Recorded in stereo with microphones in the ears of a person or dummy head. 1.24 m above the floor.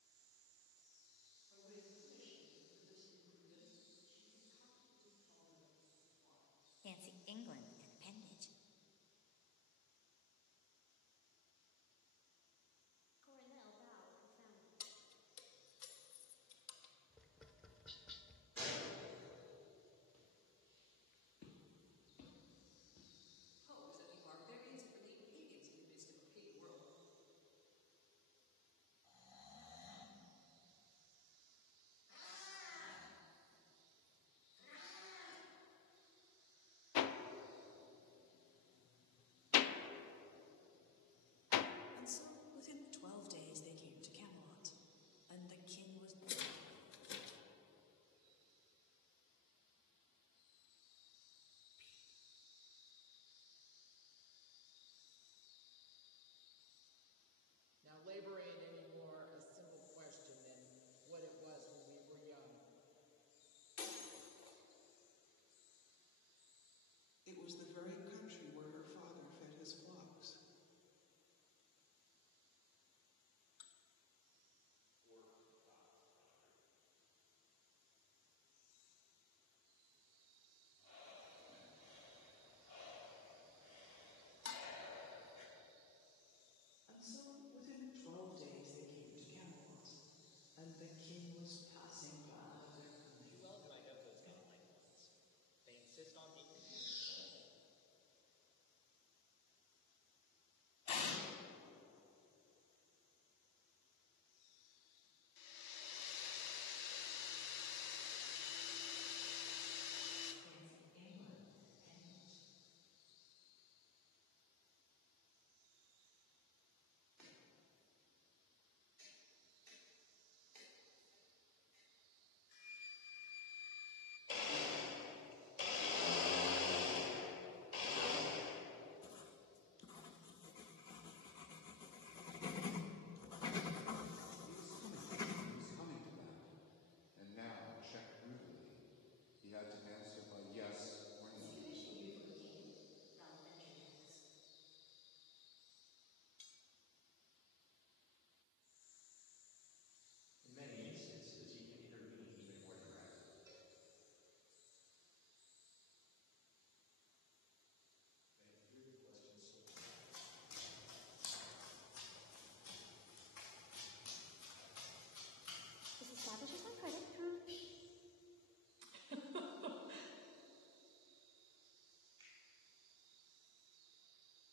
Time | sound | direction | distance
1.5 | a woman speaking | 30° left (ahead or behind) | 4 m
6.8 | a woman speaking | 45° left (ahead or behind) | 0.6 m
13.2 | a woman speaking | 45° left (ahead or behind) | 0.9 m
14.8 | keys jangling | 70° left (ahead or behind) | 1.1 m
17.1 | tapping | 5° left (ahead or behind) | 0.6 m
18.6 | a gunshot | 5° left (ahead or behind) | 3.5 m
20.1 | footsteps | 5° left (ahead or behind) | 2.5 m
23.5 | a man speaking | 55° left (ahead or behind) | 2 m
29.0 | snoring | 15° left (ahead or behind) | 1.8 m
32.1 | a cat meowing | 60° left (ahead or behind) | 2.5 m
37.0 | hammering | 75° left (ahead or behind) | 0.5 m
42.0 | a woman speaking | 70° left (ahead or behind) | 1.1 m
46.2 | a rattle | 50° left (ahead or behind) | 0.7 m
51.8 | whispering | 40° left (ahead or behind) | 2 m
57.8 | a woman speaking | 40° right (ahead or behind) | 0.7 m
63.8 | breaking glass | 20° left (ahead or behind) | 1.0 m
67.3 | a woman speaking | 70° left (ahead or behind) | 1.6 m
73.6 | dishes clattering | 65° left (ahead or behind) | 0.8 m
75.0 | a man speaking | centre (ahead or behind) | 3.5 m
80.8 | breathing | 35° left (ahead or behind) | 1.5 m
84.5 | dishes clattering | 65° left (ahead or behind) | 1.3 m
86.9 | a woman speaking | 35° left (ahead or behind) | 1.4 m
93.3 | a man speaking | 30° left (ahead or behind) | 1.3 m
96.5 | a squeak | 55° left (ahead or behind) | 2.5 m
100.9 | an explosion | 30° left (ahead or behind) | 1.3 m
105.4 | a hair dryer | 55° left (ahead or behind) | 1.1 m
110.4 | a woman speaking | 70° left (ahead or behind) | 2 m
117.2 | chopping | 10° left (ahead or behind) | 3 m
122.5 | a flute | 45° left (ahead or behind) | 0.8 m
124.3 | a blender | 40° left (ahead or behind) | 1.8 m
129.0 | writing | 20° left (ahead or behind) | 0.7 m
134.4 | a man speaking | 45° left (ahead or behind) | 0.9 m
141.3 | a woman speaking | 5° right (ahead or behind) | 2 m
146.4 | cutlery clinking | 10° left (ahead or behind) | 1.0 m
150.4 | a man speaking | 30° left (ahead or behind) | 1.9 m
153.5 | a cowbell | 10° right (ahead or behind) | 1.7 m
158.4 | a man speaking | 75° left (ahead or behind) | 3 m
159.7 | running footsteps | 50° left (ahead or behind) | 2.5 m
166.0 | a woman speaking | 15° right (ahead or behind) | 0.6 m
167.5 | whispering | 85° left | 2.5 m
168.8 | a giggle | 25° right (ahead or behind) | 0.6 m
172.2 | a finger snap | 20° right (ahead or behind) | 3 m